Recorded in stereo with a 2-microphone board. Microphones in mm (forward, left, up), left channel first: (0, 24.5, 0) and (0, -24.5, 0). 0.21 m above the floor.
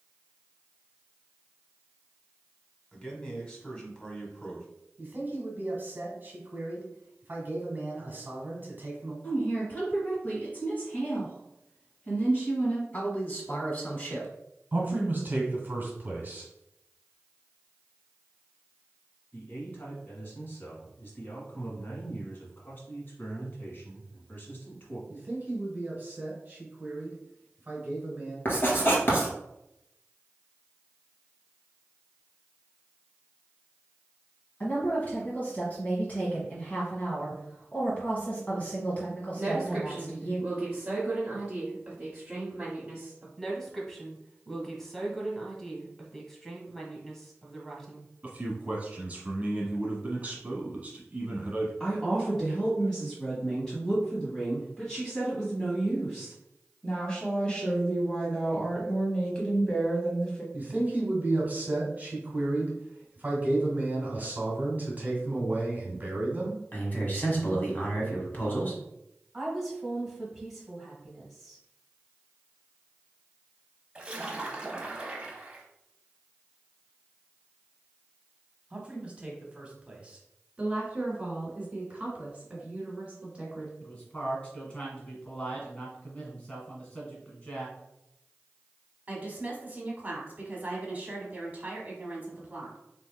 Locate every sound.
2.9 s a man speaking: 20° left (ahead or behind), 1.3 m
5.0 s a man speaking: 40° right (ahead or behind), 1.4 m
9.2 s a woman speaking: 35° left (ahead or behind), 1.6 m
12.9 s a man speaking: 35° left (ahead or behind), 1.2 m
14.7 s a man speaking: 40° right (ahead or behind), 1.6 m
19.3 s a man speaking: 45° left (ahead or behind), 1.7 m
25.1 s a man speaking: 30° right (ahead or behind), 1.6 m
28.4 s writing: 50° left (ahead or behind), 1.5 m
34.6 s a woman speaking: 35° left (ahead or behind), 1.3 m
39.4 s a woman speaking: 15° right (ahead or behind), 1.4 m
43.4 s a woman speaking: 10° left (ahead or behind), 1.1 m
48.2 s a man speaking: 30° right (ahead or behind), 1.2 m
51.8 s a woman speaking: 10° left (ahead or behind), 1.5 m
56.8 s a woman speaking: 20° left (ahead or behind), 1.0 m
60.5 s a man speaking: 30° right (ahead or behind), 1.6 m
66.7 s a man speaking: 35° left (ahead or behind), 1.5 m
69.3 s a woman speaking: 5° left (ahead or behind), 1.2 m
74.0 s a splash: 20° right (ahead or behind), 0.9 m
78.7 s a man speaking: 20° right (ahead or behind), 1.0 m
80.6 s a woman speaking: 20° right (ahead or behind), 2.0 m
83.8 s a man speaking: 25° left (ahead or behind), 1.8 m
89.1 s a woman speaking: 30° right (ahead or behind), 1.3 m